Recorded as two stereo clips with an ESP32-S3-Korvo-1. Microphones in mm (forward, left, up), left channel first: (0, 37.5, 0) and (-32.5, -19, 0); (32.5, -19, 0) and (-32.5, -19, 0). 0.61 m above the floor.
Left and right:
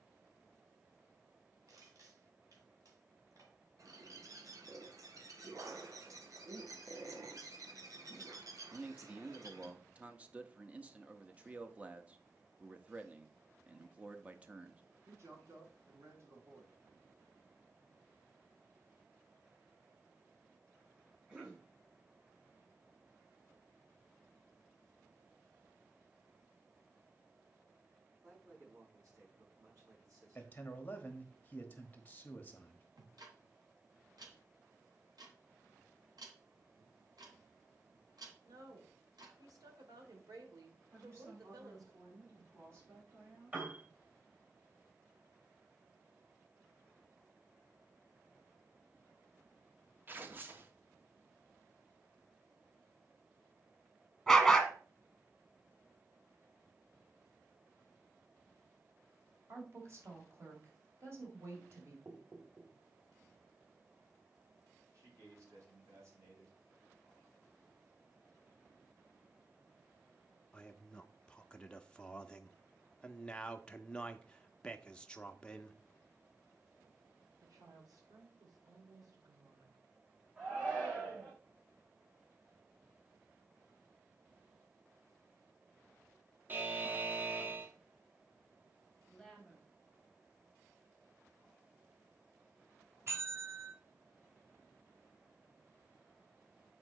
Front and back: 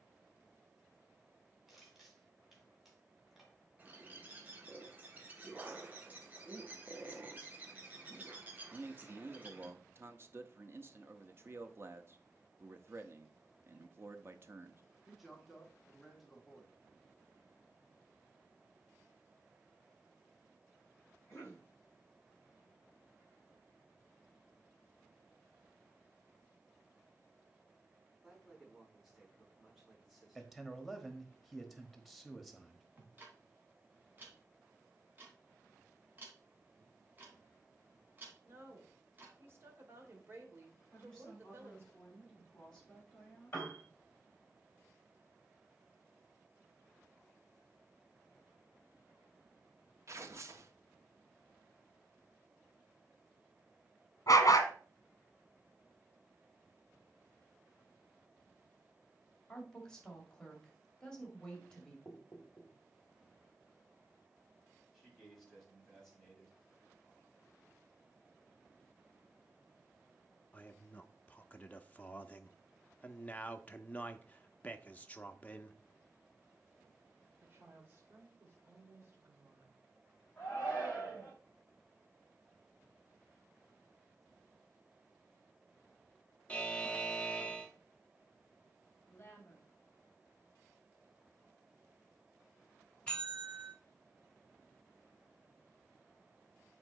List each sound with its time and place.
1.7 s crushing: 90° right, 2.5 m
3.8 s a bird: 120° right, 1.5 m
8.7 s a man speaking: 175° right, 0.8 m
15.1 s a man speaking: 90° right, 1.7 m
21.3 s a cough: 50° right, 5 m
28.2 s a man speaking: 90° right, 5 m
30.4 s a man speaking: 90° left, 1.2 m
33.0 s ticking: 120° right, 2.5 m
38.5 s a woman speaking: 130° right, 2.0 m
40.9 s a woman speaking: 75° right, 4.5 m
43.5 s a piano: 60° right, 3.5 m
50.1 s tearing paper: 165° right, 0.8 m
54.3 s a dog barking: 30° right, 1.4 m
59.5 s a woman speaking: 75° right, 2.5 m
62.0 s knocking: 45° right, 1.2 m
64.9 s a man speaking: 80° right, 4.5 m
70.5 s a man speaking: 10° left, 0.5 m
77.4 s a woman speaking: 125° right, 2.5 m
80.4 s a shout: 55° right, 4 m
86.5 s a buzzer: 65° right, 1.0 m
89.1 s a woman speaking: 25° right, 1.3 m
93.1 s a bell: 75° right, 1.9 m